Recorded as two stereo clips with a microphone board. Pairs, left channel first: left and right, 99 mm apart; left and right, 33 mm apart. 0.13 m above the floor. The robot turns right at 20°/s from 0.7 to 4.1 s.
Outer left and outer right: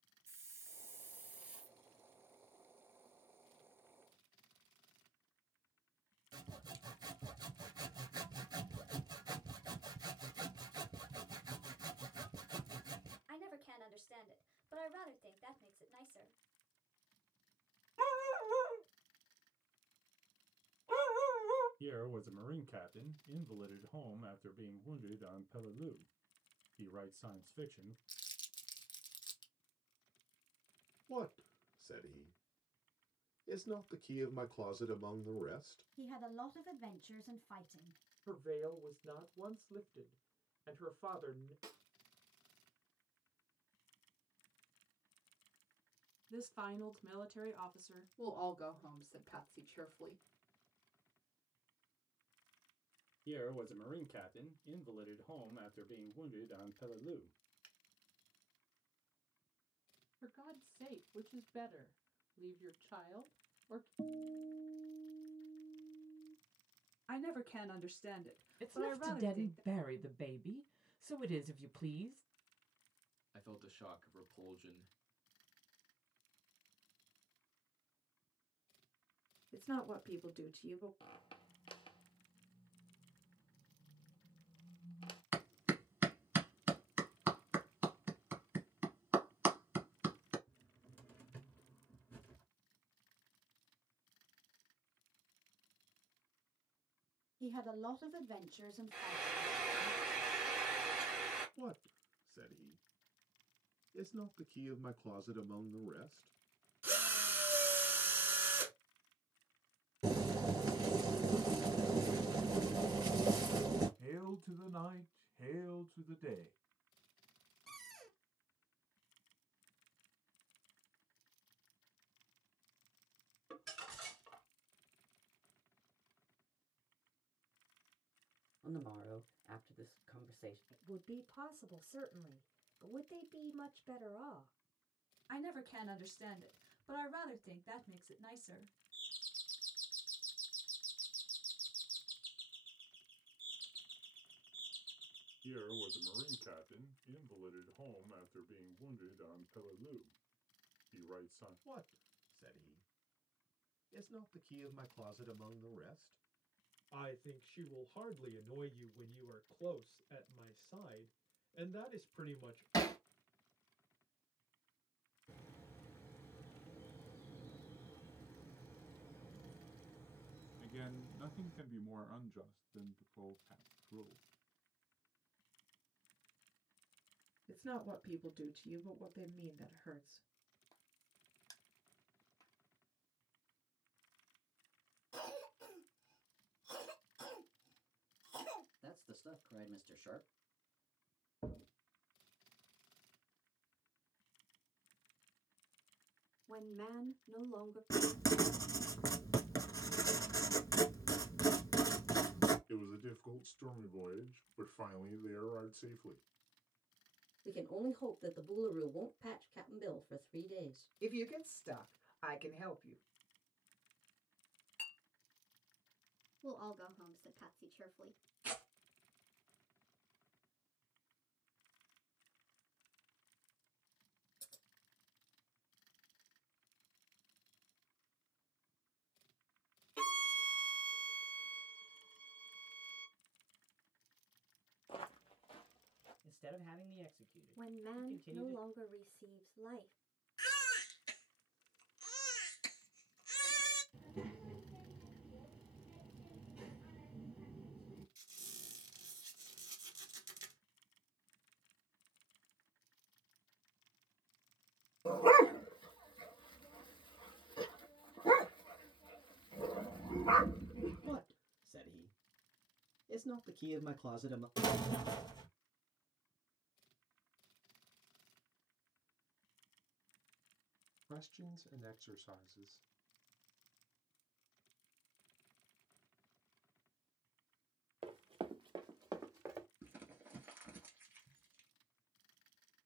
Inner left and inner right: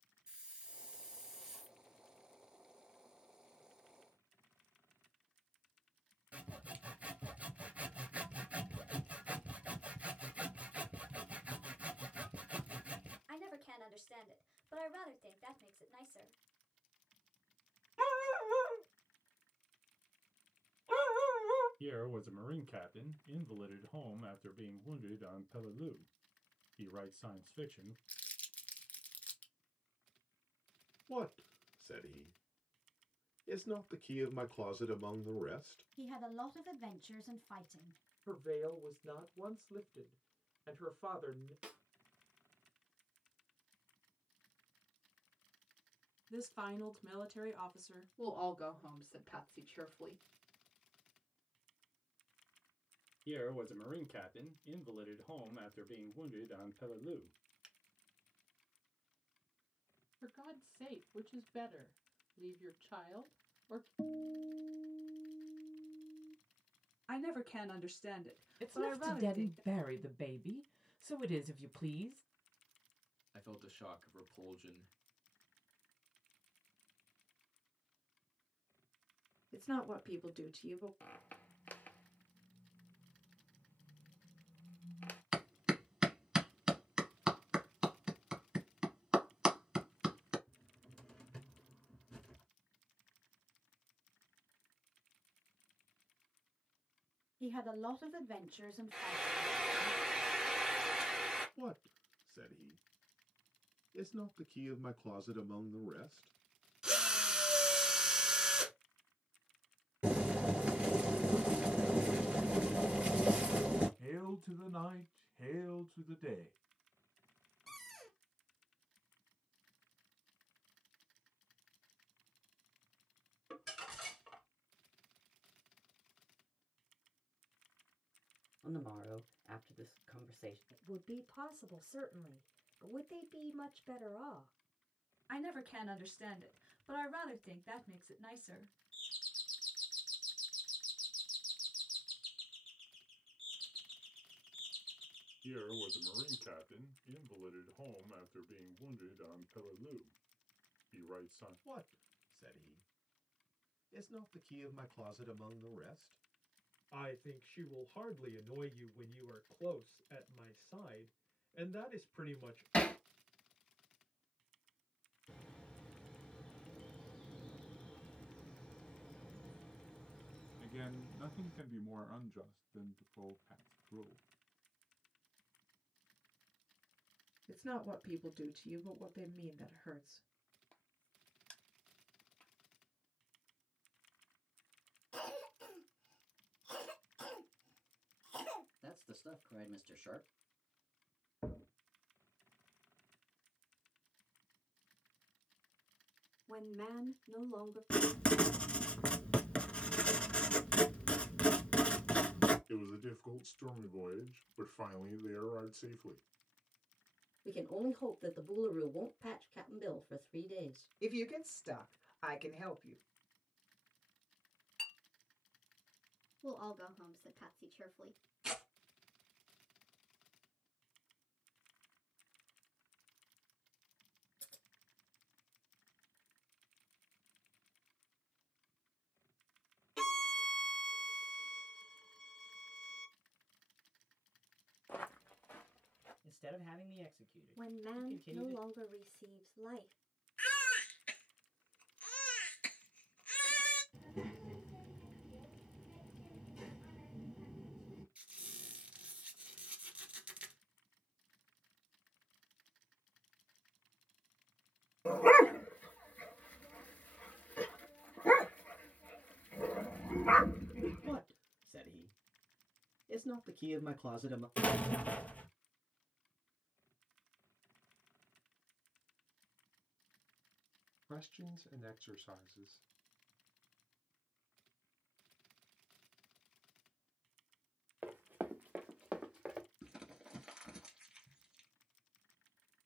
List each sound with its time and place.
0.3 s a hiss: 25° right (ahead or behind), 1.2 m; by 1.8 s 10° right (ahead or behind), 1.2 m
6.3 s sawing: 45° right (ahead or behind), 0.6 m
13.3 s a woman speaking: 15° right (ahead or behind), 1.8 m
18.0 s a dog barking: 25° right (ahead or behind), 1.5 m
21.8 s a man speaking: 25° right (ahead or behind), 1.3 m
28.1 s crumpling: 50° left (ahead or behind), 0.7 m
31.1 s a man speaking: 45° left (ahead or behind), 1.5 m
36.0 s a woman speaking: 15° left (ahead or behind), 1.5 m
38.3 s a woman speaking: 15° right (ahead or behind), 1.1 m
41.6 s a snare drum: 35° right (ahead or behind), 1.0 m
46.3 s a woman speaking: 10° right (ahead or behind), 1.1 m
48.2 s a woman speaking: 30° left (ahead or behind), 1.9 m
53.3 s a man speaking: 40° left (ahead or behind), 1.9 m
57.6 s a finger snap: 15° right (ahead or behind), 0.9 m
60.2 s a woman speaking: 20° right (ahead or behind), 1.2 m
64.0 s a guitar: 75° left (ahead or behind), 0.5 m
67.1 s a woman speaking: 15° left (ahead or behind), 1.1 m
68.6 s a woman speaking: centre (ahead or behind), 1.2 m
73.3 s a man speaking: 5° right (ahead or behind), 1.1 m
79.5 s a woman speaking: 20° left (ahead or behind), 1.1 m
81.0 s a squeak: 65° left (ahead or behind), 0.5 m
85.3 s a clap: 20° right (ahead or behind), 1.1 m
90.5 s a cupboard door: 20° left (ahead or behind), 1.3 m
97.4 s a woman speaking: 40° right (ahead or behind), 1.4 m
98.9 s frying: 10° right (ahead or behind), 1.5 m
101.6 s a man speaking: 15° right (ahead or behind), 1.5 m
106.8 s a drill: 20° right (ahead or behind), 0.6 m
110.0 s boiling: 40° right (ahead or behind), 1.9 m
114.0 s a man speaking: 20° right (ahead or behind), 1.4 m
117.7 s a cupboard door: 5° left (ahead or behind), 0.7 m
123.5 s crumpling: centre (ahead or behind), 1.8 m
128.6 s a man speaking: 20° right (ahead or behind), 2.0 m
130.7 s a woman speaking: 20° right (ahead or behind), 1.4 m
135.3 s a woman speaking: 35° right (ahead or behind), 1.7 m
138.9 s a doorbell: 15° left (ahead or behind), 2 m
145.4 s a man speaking: 20° right (ahead or behind), 1.3 m
151.7 s a man speaking: 15° right (ahead or behind), 1.1 m
156.9 s a woman speaking: 50° left (ahead or behind), 1.6 m
162.7 s hammering: 40° left (ahead or behind), 0.7 m
165.3 s a bird: 25° left (ahead or behind), 1.1 m
170.6 s a man speaking: centre (ahead or behind), 1.3 m
177.5 s a woman speaking: 10° right (ahead or behind), 2 m
180.7 s a crack: 40° left (ahead or behind), 0.5 m
185.1 s a cough: 25° left (ahead or behind), 1.6 m
188.8 s a man speaking: 15° right (ahead or behind), 1.3 m
191.4 s a thud: 55° left (ahead or behind), 0.5 m
196.5 s a woman speaking: 5° left (ahead or behind), 1.4 m
197.9 s writing: 35° left (ahead or behind), 0.5 m
202.7 s a man speaking: 20° left (ahead or behind), 1.6 m
207.4 s a woman speaking: 30° left (ahead or behind), 1.6 m
211.0 s a woman speaking: 15° left (ahead or behind), 1.3 m
214.8 s a clink: 20° left (ahead or behind), 1.2 m
216.4 s a woman speaking: centre (ahead or behind), 1.1 m
218.4 s tearing paper: 15° right (ahead or behind), 1.2 m
224.4 s scissors: 45° left (ahead or behind), 0.8 m
230.0 s a violin: 15° left (ahead or behind), 0.6 m
234.9 s footsteps: 60° left (ahead or behind), 0.5 m; by 236.1 s 70° left (ahead or behind), 1.3 m
236.2 s a man speaking: 10° right (ahead or behind), 1.1 m
237.6 s a woman speaking: 20° left (ahead or behind), 1.4 m
240.4 s a baby crying: 45° left (ahead or behind), 0.7 m
243.9 s a child speaking: 15° right (ahead or behind), 1.7 m
248.2 s a squeak: 35° right (ahead or behind), 1.4 m
255.1 s a dog barking: 55° left (ahead or behind), 0.9 m
261.1 s a man speaking: 40° right (ahead or behind), 1.4 m
264.6 s an explosion: 45° left (ahead or behind), 0.5 m
271.1 s a man speaking: 40° right (ahead or behind), 1.4 m
278.0 s running footsteps: 85° right, 0.7 m; by 279.7 s 25° right (ahead or behind), 1.5 m
279.8 s crumpling: 20° right (ahead or behind), 0.9 m